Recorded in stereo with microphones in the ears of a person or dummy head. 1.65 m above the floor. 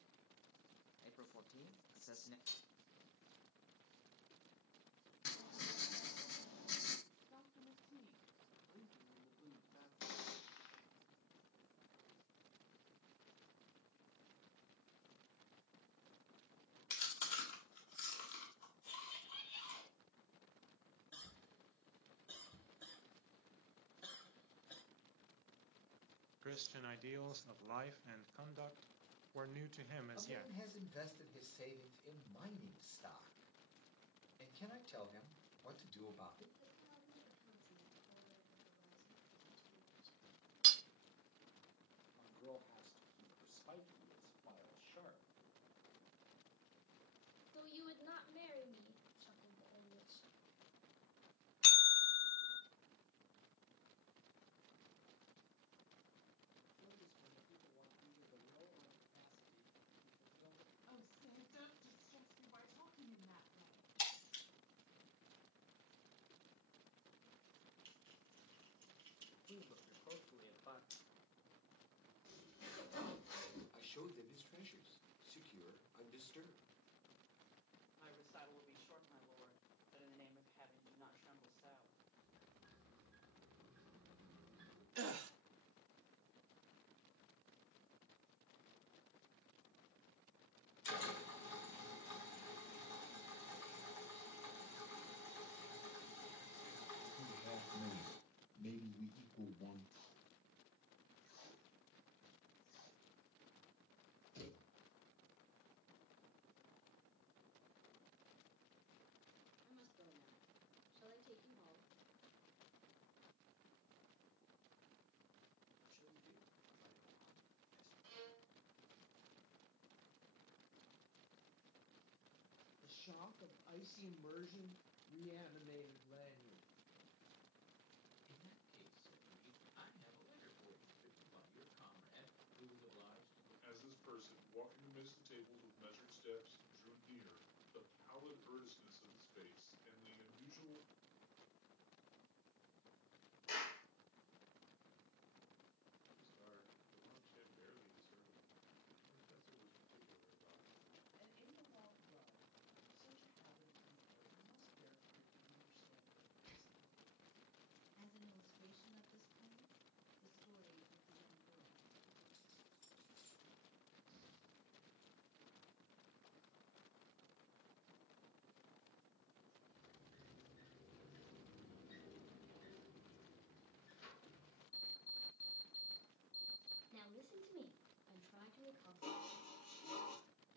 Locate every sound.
1.0 s a man speaking: 70° left (ahead or behind), 0.8 m
2.5 s hammering: 70° left (ahead or behind), 4.5 m
5.2 s writing: 70° left (ahead or behind), 1.1 m
7.3 s a woman speaking: 25° left (ahead or behind), 1.9 m
10.0 s a gunshot: 65° left (ahead or behind), 0.7 m
16.9 s chewing: 50° left (ahead or behind), 3 m
18.9 s laughter: 70° left (ahead or behind), 6.5 m
21.1 s a cough: 10° left (ahead or behind), 1.4 m
26.4 s a man speaking: 55° right (ahead or behind), 0.6 m
30.1 s a man speaking: 30° left (ahead or behind), 1.9 m
36.6 s a woman speaking: 45° left (ahead or behind), 6 m
40.6 s hammering: 65° right (ahead or behind), 0.8 m
42.2 s a man speaking: 35° left (ahead or behind), 1.6 m
47.5 s a woman speaking: 45° left (ahead or behind), 1.0 m
51.6 s a bell: 70° left (ahead or behind), 0.6 m
56.6 s a man speaking: 50° left (ahead or behind), 1.8 m
60.9 s a woman speaking: 75° left (ahead or behind), 1.7 m
64.0 s breaking glass: 55° left (ahead or behind), 1.7 m
67.8 s typing on a keyboard: 25° right (ahead or behind), 1.4 m
69.3 s a man speaking: 20° left (ahead or behind), 1.4 m
70.9 s scissors: 45° left (ahead or behind), 4.5 m
72.2 s a zipper: 70° left (ahead or behind), 5.5 m
73.7 s a man speaking: 35° left (ahead or behind), 1.8 m
78.0 s a woman speaking: 10° left (ahead or behind), 2.5 m
82.2 s a sliding door: 5° right (ahead or behind), 3.5 m
85.0 s a gasp: 85° right, 1.3 m
90.8 s a drill: 70° left (ahead or behind), 3 m
97.2 s a man speaking: 45° left (ahead or behind), 6 m
99.9 s tape being pulled: 65° left (ahead or behind), 3.5 m
104.3 s a thud: 60° left (ahead or behind), 2.5 m
109.7 s a woman speaking: 5° right (ahead or behind), 2.5 m
115.8 s a man speaking: 75° left (ahead or behind), 6 m
118.0 s a violin: 80° right, 0.8 m
122.8 s a woman speaking: 40° left (ahead or behind), 0.9 m
128.3 s a man speaking: 55° left (ahead or behind), 4.5 m
133.6 s a man speaking: 75° left (ahead or behind), 4 m
143.5 s a clap: 55° left (ahead or behind), 4 m
146.1 s a man speaking: 50° left (ahead or behind), 3.5 m
151.2 s a woman speaking: 45° left (ahead or behind), 4 m
156.5 s a door slam: 5° right (ahead or behind), 2 m
157.9 s a woman speaking: 70° left (ahead or behind), 5.5 m
162.3 s keys jangling: 70° left (ahead or behind), 2.5 m
164.1 s an explosion: 50° right (ahead or behind), 0.7 m
169.7 s a sliding door: 50° left (ahead or behind), 3.5 m
174.7 s an alarm clock: 25° left (ahead or behind), 2.5 m
176.9 s a woman speaking: 5° right (ahead or behind), 2 m
179.0 s dishes clattering: 45° left (ahead or behind), 2 m